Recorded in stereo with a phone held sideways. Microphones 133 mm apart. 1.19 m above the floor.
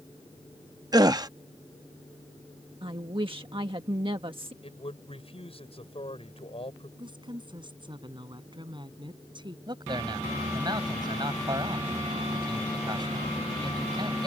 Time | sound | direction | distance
0.9 | a gasp | 30° right (ahead or behind) | ?
2.8 | a woman speaking | 40° right (ahead or behind) | ?
4.6 | a man speaking | 45° left (ahead or behind) | ?
7.0 | a woman speaking | 35° right (ahead or behind) | ?
9.7 | a man speaking | 35° right (ahead or behind) | ?